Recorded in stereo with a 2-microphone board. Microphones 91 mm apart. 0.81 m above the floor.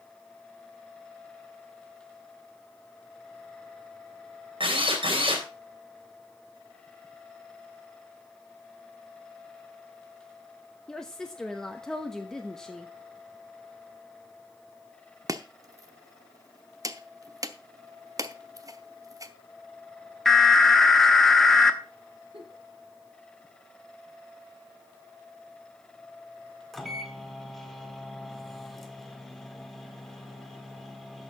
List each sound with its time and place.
4.6 s a drill: 70° right (ahead or behind), 4 m
10.9 s a woman speaking: 5° left (ahead or behind), 1.0 m
15.3 s chopping: 40° right (ahead or behind), 0.8 m
20.2 s an alarm: 5° left (ahead or behind), 1.1 m
22.3 s a giggle: 70° right (ahead or behind), 1.6 m
26.7 s a microwave: 5° left (ahead or behind), 1.6 m